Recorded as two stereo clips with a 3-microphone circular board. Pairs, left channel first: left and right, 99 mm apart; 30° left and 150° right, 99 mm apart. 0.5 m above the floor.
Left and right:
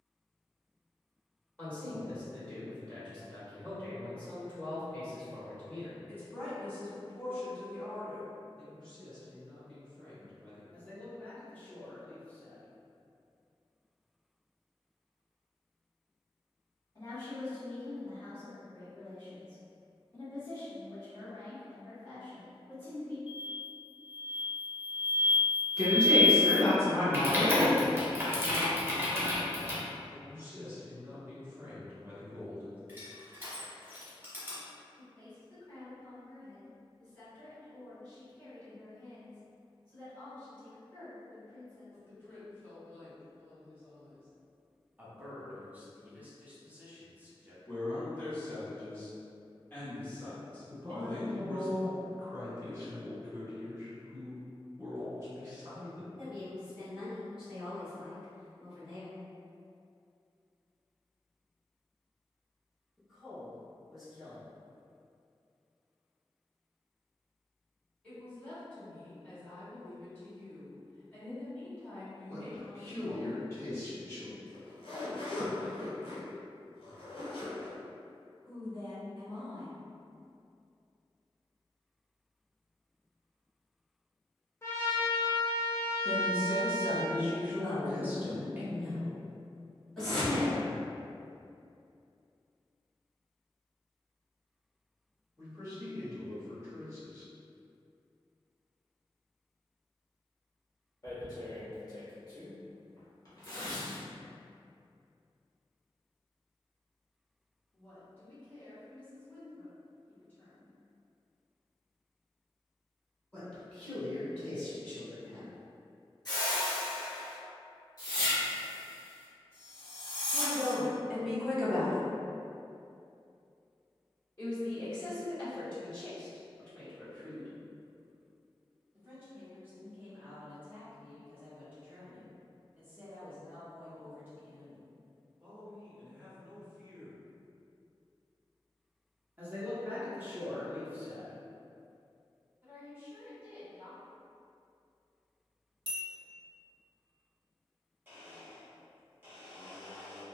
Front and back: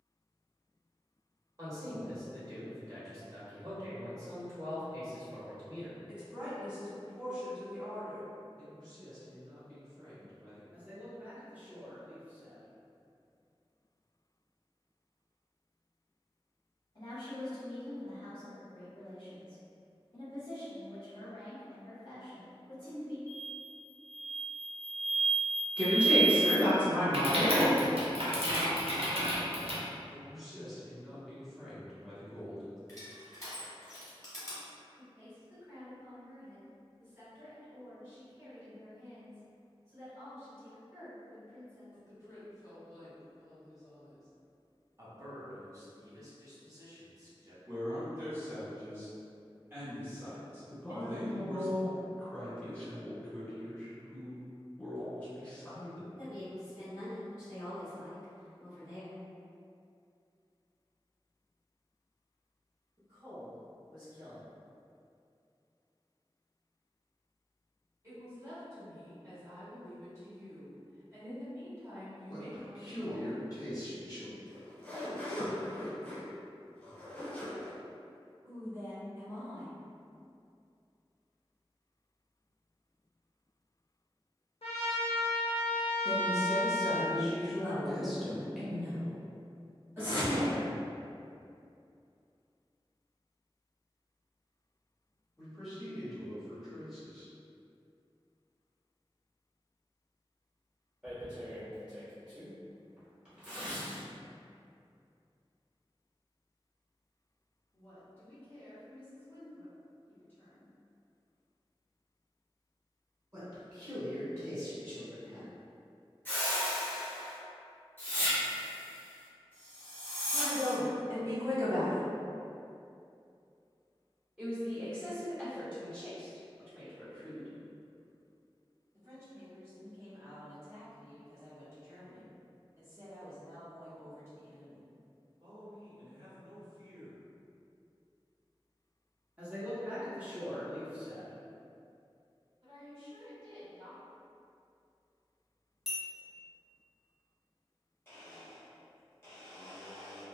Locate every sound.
1.6 s a man speaking: 160° left, 1.5 m
6.1 s a woman speaking: 145° left, 0.7 m
8.6 s a man speaking: 170° left, 1.7 m
10.7 s a man speaking: 150° left, 0.7 m
16.9 s a woman speaking: 45° left, 1.2 m
23.3 s an explosion: 165° right, 1.4 m
25.8 s a woman speaking: 145° left, 1.9 m
27.1 s typing on a keyboard: 155° right, 0.6 m
30.1 s a man speaking: 60° right, 0.9 m
32.9 s crushing: 25° right, 1.2 m
35.0 s a woman speaking: 155° left, 1.9 m
41.9 s a woman speaking: 40° left, 0.8 m
45.0 s a man speaking: 150° right, 0.7 m
47.6 s a man speaking: 155° left, 1.3 m
50.7 s a man speaking: 40° right, 1.7 m
56.2 s a woman speaking: 10° right, 1.3 m
63.0 s a woman speaking: straight behind, 1.3 m
68.0 s a woman speaking: 160° left, 1.7 m
72.3 s a man speaking: 50° left, 1.3 m
74.5 s a zipper: 105° left, 0.9 m
78.5 s a woman speaking: 95° right, 1.0 m
84.6 s a trumpet: 30° left, 0.5 m
86.0 s a woman speaking: 65° right, 0.7 m
87.6 s a woman speaking: 170° left, 1.3 m
90.0 s a whoosh: 55° left, 0.8 m
95.4 s a man speaking: 60° right, 1.3 m
101.0 s tearing paper: 135° left, 1.1 m
107.7 s a woman speaking: 55° left, 1.1 m
113.3 s a man speaking: 160° left, 1.9 m
116.2 s a whoosh: 90° left, 1.0 m
120.3 s a woman speaking: 170° right, 0.9 m
124.4 s a woman speaking: 150° left, 1.2 m
128.9 s a woman speaking: 140° right, 0.9 m
135.4 s a man speaking: 160° right, 1.5 m
139.4 s a man speaking: 105° right, 0.8 m
142.6 s a woman speaking: 155° right, 1.9 m
145.9 s a bell: 65° right, 0.6 m
148.1 s a blender: 30° right, 1.0 m